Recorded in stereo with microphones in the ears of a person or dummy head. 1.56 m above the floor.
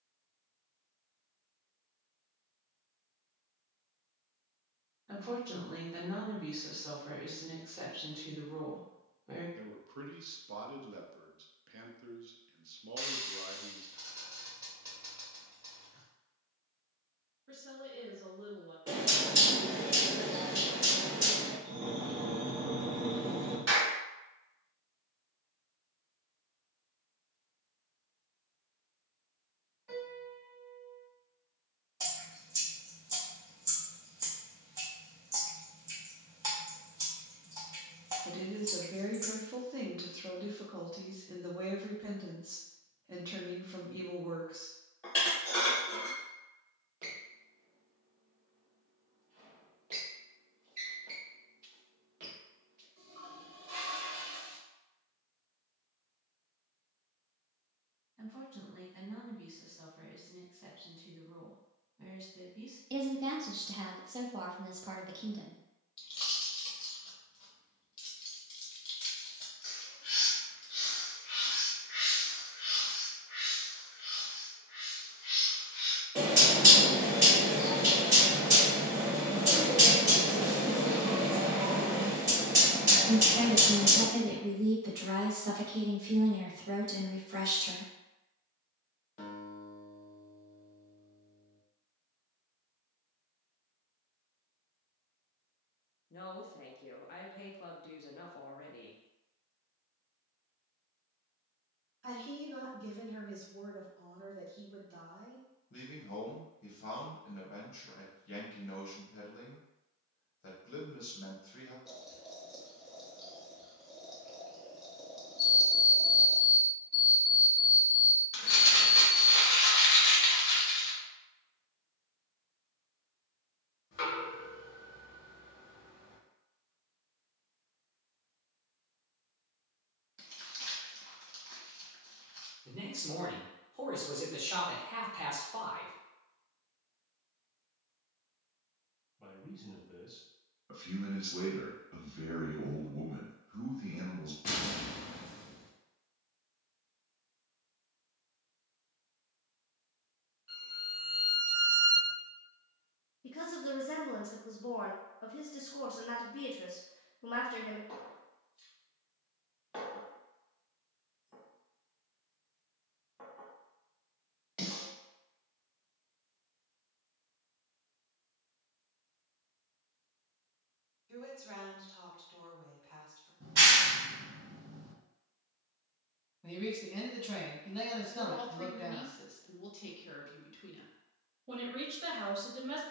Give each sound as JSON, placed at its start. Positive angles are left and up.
{"t": 5.1, "sound": "a woman speaking", "side_deg": -20, "distance_m": 0.9}
{"t": 9.6, "sound": "a man speaking", "side_deg": -75, "distance_m": 0.5}
{"t": 13.0, "sound": "frying", "side_deg": -15, "distance_m": 0.9}
{"t": 17.5, "sound": "a woman speaking", "side_deg": -60, "distance_m": 0.7}
{"t": 18.9, "sound": "knocking", "side_deg": -20, "distance_m": 1.0}
{"t": 21.6, "sound": "breathing", "side_deg": -25, "distance_m": 0.9}
{"t": 23.7, "sound": "a clap", "side_deg": -80, "distance_m": 1.2}
{"t": 29.9, "sound": "a piano", "side_deg": -15, "distance_m": 1.4}
{"t": 32.0, "sound": "dripping", "side_deg": -20, "distance_m": 0.6}
{"t": 38.2, "sound": "a woman speaking", "side_deg": -20, "distance_m": 0.6}
{"t": 45.0, "sound": "dishes clattering", "side_deg": 10, "distance_m": 1.2}
{"t": 47.0, "sound": "a squeak", "side_deg": -45, "distance_m": 0.8}
{"t": 53.0, "sound": "a toilet flushing", "side_deg": -75, "distance_m": 1.2}
{"t": 58.2, "sound": "a woman speaking", "side_deg": -15, "distance_m": 1.3}
{"t": 62.9, "sound": "a woman speaking", "side_deg": -20, "distance_m": 0.5}
{"t": 66.0, "sound": "a pop", "side_deg": 35, "distance_m": 0.8}
{"t": 69.6, "sound": "a bird", "side_deg": 65, "distance_m": 1.0}
{"t": 76.2, "sound": "knocking", "side_deg": -15, "distance_m": 1.1}
{"t": 83.1, "sound": "a woman speaking", "side_deg": -55, "distance_m": 0.9}
{"t": 89.2, "sound": "a guitar", "side_deg": 45, "distance_m": 0.6}
{"t": 96.1, "sound": "a woman speaking", "side_deg": 50, "distance_m": 0.6}
{"t": 102.0, "sound": "a woman speaking", "side_deg": -70, "distance_m": 1.2}
{"t": 105.7, "sound": "a man speaking", "side_deg": 60, "distance_m": 1.0}
{"t": 111.8, "sound": "boiling", "side_deg": 0, "distance_m": 0.5}
{"t": 115.4, "sound": "an alarm clock", "side_deg": -55, "distance_m": 1.3}
{"t": 118.3, "sound": "crumpling", "side_deg": 70, "distance_m": 0.8}
{"t": 123.9, "sound": "knocking", "side_deg": 65, "distance_m": 0.8}
{"t": 130.2, "sound": "crumpling", "side_deg": -65, "distance_m": 1.4}
{"t": 132.7, "sound": "a man speaking", "side_deg": -15, "distance_m": 0.9}
{"t": 139.2, "sound": "a man speaking", "side_deg": 5, "distance_m": 1.1}
{"t": 140.7, "sound": "a man speaking", "side_deg": -65, "distance_m": 1.3}
{"t": 144.4, "sound": "an explosion", "side_deg": 45, "distance_m": 0.5}
{"t": 150.5, "sound": "a violin", "side_deg": -10, "distance_m": 1.3}
{"t": 153.2, "sound": "a woman speaking", "side_deg": 70, "distance_m": 0.5}
{"t": 157.9, "sound": "a clink", "side_deg": 0, "distance_m": 1.2}
{"t": 164.6, "sound": "a snare drum", "side_deg": -5, "distance_m": 1.0}
{"t": 171.1, "sound": "a woman speaking", "side_deg": -10, "distance_m": 1.1}
{"t": 173.4, "sound": "a clap", "side_deg": -65, "distance_m": 1.4}
{"t": 176.4, "sound": "a man speaking", "side_deg": 10, "distance_m": 1.3}
{"t": 178.1, "sound": "a woman speaking", "side_deg": 40, "distance_m": 0.6}
{"t": 181.5, "sound": "a woman speaking", "side_deg": -35, "distance_m": 0.9}